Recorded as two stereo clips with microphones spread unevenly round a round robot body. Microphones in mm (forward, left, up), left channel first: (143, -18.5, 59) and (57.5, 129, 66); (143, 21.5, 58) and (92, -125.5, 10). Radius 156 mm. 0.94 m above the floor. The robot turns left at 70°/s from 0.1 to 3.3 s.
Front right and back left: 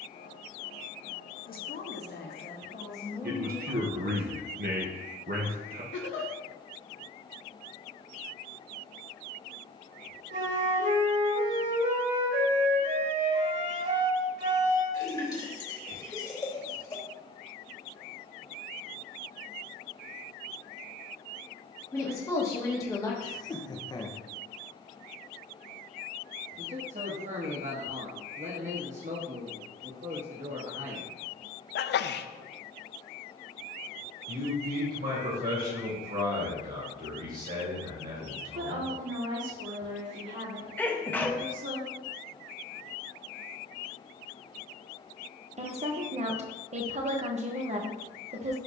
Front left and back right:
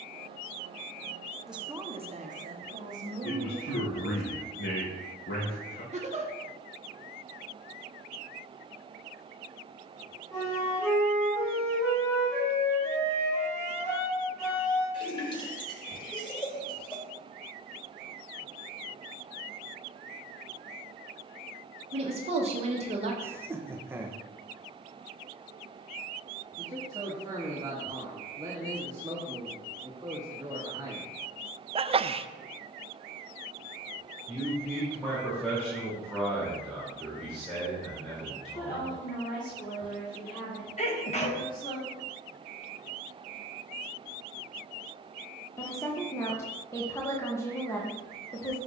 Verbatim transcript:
It was still raining. Yay, rain. You piqued my professional pride, Doctor, he said in a nettled tone. Uh-oh, no life spoiler if you haven't. Go real slow. In a second note, made public on June eleventh, the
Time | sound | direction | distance
1.5 | a woman speaking | 25° right | 1.2 m
3.2 | a man speaking | 100° left | 1.1 m
5.9 | a giggle | 60° right | 1.4 m
10.3 | a flute | 150° left | 3.5 m
14.9 | a splash | 5° left | 3.5 m
21.9 | a woman speaking | 130° right | 1.3 m
23.2 | laughter | 95° right | 0.9 m
26.6 | a man speaking | straight behind | 1.2 m
31.8 | a sneeze | 60° right | 0.6 m
34.3 | a man speaking | 165° left | 2.0 m
38.5 | a woman speaking | 135° left | 1.9 m
40.8 | a sneeze | 20° left | 2 m
45.6 | a woman speaking | 160° left | 0.9 m